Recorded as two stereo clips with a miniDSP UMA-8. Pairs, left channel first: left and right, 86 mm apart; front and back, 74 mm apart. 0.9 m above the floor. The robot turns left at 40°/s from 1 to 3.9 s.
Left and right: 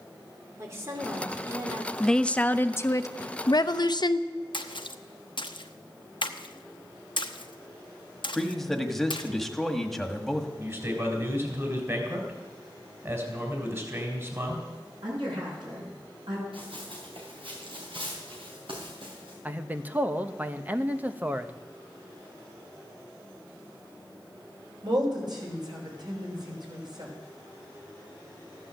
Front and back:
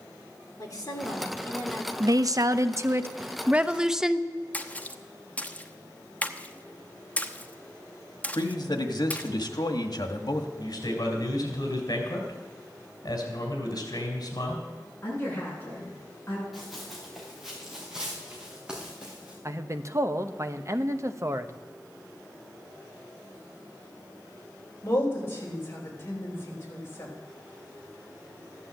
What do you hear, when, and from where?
0.6 s a woman speaking: 35° right, 3 m; by 1.9 s 70° right, 3 m
2.0 s a woman speaking: 175° left, 0.7 m; by 4.3 s 100° left, 0.7 m
4.5 s a splash: 70° left, 0.8 m
8.3 s a man speaking: 5° left, 1.7 m
10.6 s a man speaking: 30° right, 3.5 m
15.0 s a woman speaking: 60° right, 8.5 m
16.5 s running footsteps: 90° right, 5 m; by 19.4 s 105° right, 5.5 m
19.4 s a man speaking: 155° right, 0.9 m
24.8 s a woman speaking: 55° right, 5 m